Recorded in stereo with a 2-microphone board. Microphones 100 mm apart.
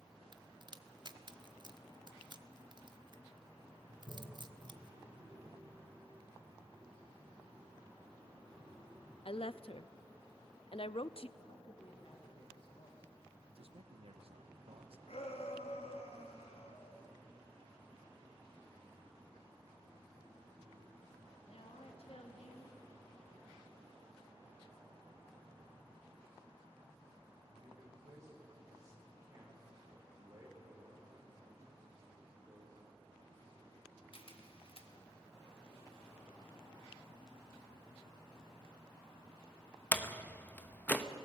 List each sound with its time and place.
0.3 s a crack: 45° right (ahead or behind), 0.9 m
3.9 s a toilet flushing: 35° right (ahead or behind), 6 m
9.2 s a woman speaking: 60° left (ahead or behind), 0.6 m
11.4 s a man speaking: 55° left (ahead or behind), 2.5 m
13.6 s a man speaking: 65° right (ahead or behind), 1.0 m
15.1 s a shout: 70° left (ahead or behind), 2.5 m
21.4 s a woman speaking: 75° left (ahead or behind), 2.5 m
27.5 s a man speaking: 30° right (ahead or behind), 6 m
34.1 s a camera shutter: 60° left (ahead or behind), 2 m
39.9 s a door slam: 15° left (ahead or behind), 0.9 m